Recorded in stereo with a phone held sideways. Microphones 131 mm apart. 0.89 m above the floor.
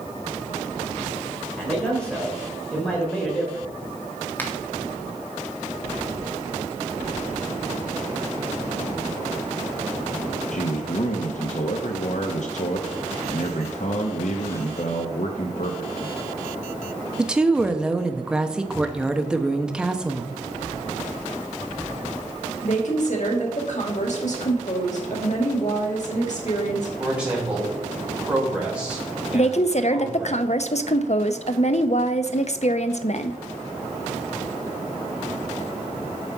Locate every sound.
1.6 s a man speaking: 10° left (ahead or behind), 3.5 m
4.4 s a finger snap: 15° left (ahead or behind), 1.6 m
10.5 s a man speaking: 65° left (ahead or behind), 0.8 m
17.2 s a woman speaking: 5° right (ahead or behind), 0.7 m
22.6 s a woman speaking: 60° left (ahead or behind), 2 m
27.0 s a man speaking: 10° right (ahead or behind), 4.5 m
29.3 s a woman speaking: 55° left (ahead or behind), 0.6 m